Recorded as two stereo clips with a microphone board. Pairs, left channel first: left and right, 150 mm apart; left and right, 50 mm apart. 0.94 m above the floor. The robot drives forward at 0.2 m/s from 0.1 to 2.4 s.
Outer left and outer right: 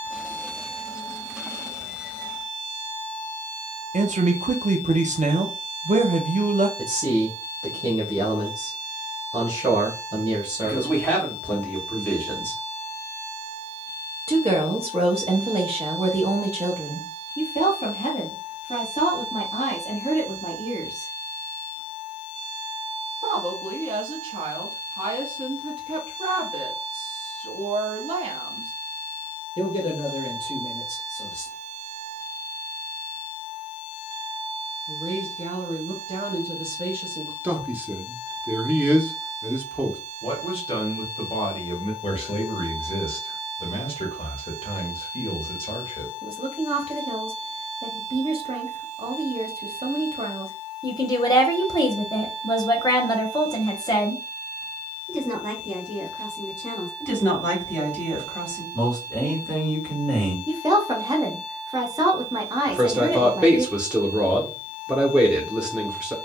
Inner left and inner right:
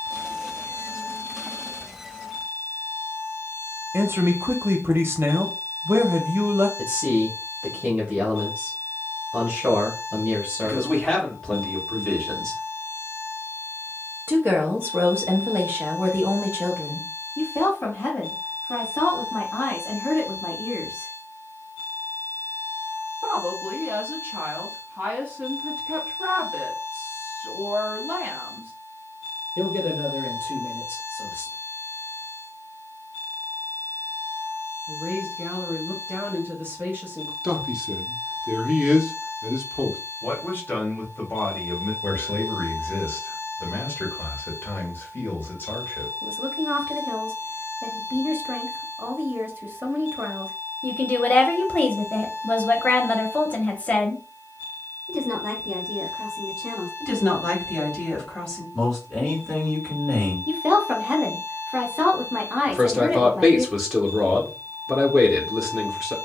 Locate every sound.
3.9 s a man speaking: 60° right (ahead or behind), 0.5 m
6.8 s a man speaking: 30° right (ahead or behind), 1.1 m
10.6 s a man speaking: 15° left (ahead or behind), 1.4 m
14.3 s a woman speaking: 45° right (ahead or behind), 1.1 m
17.4 s a woman speaking: 50° left (ahead or behind), 1.1 m
23.2 s a woman speaking: 40° right (ahead or behind), 1.4 m
29.6 s a man speaking: 35° left (ahead or behind), 0.9 m
34.9 s a woman speaking: 45° right (ahead or behind), 1.0 m
37.4 s a man speaking: 15° right (ahead or behind), 0.6 m
40.2 s a man speaking: 40° left (ahead or behind), 1.3 m
42.0 s a man speaking: 40° left (ahead or behind), 1.3 m
46.2 s a woman speaking: 45° right (ahead or behind), 0.9 m
50.8 s a woman speaking: 25° left (ahead or behind), 0.8 m
55.1 s a woman speaking: 10° right (ahead or behind), 1.5 m
57.0 s a woman speaking: 15° left (ahead or behind), 1.7 m
58.7 s a man speaking: 5° left (ahead or behind), 2 m
60.5 s a woman speaking: 25° right (ahead or behind), 0.8 m
62.7 s a man speaking: 5° right (ahead or behind), 0.9 m